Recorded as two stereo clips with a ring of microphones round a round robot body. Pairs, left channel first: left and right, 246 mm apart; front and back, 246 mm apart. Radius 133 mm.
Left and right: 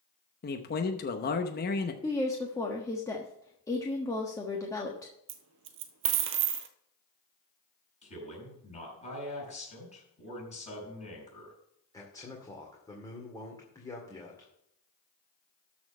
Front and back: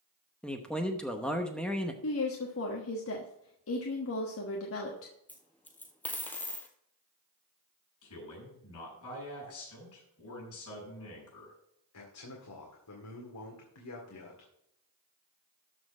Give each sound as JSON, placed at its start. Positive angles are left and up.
{"t": 0.4, "sound": "a man speaking", "azimuth_deg": 85, "distance_m": 0.9}
{"t": 2.0, "sound": "a woman speaking", "azimuth_deg": 15, "distance_m": 1.3}
{"t": 5.3, "sound": "a dropped coin", "azimuth_deg": -80, "distance_m": 1.1}
{"t": 8.0, "sound": "a man speaking", "azimuth_deg": 25, "distance_m": 6.0}
{"t": 11.9, "sound": "a man speaking", "azimuth_deg": 15, "distance_m": 2.0}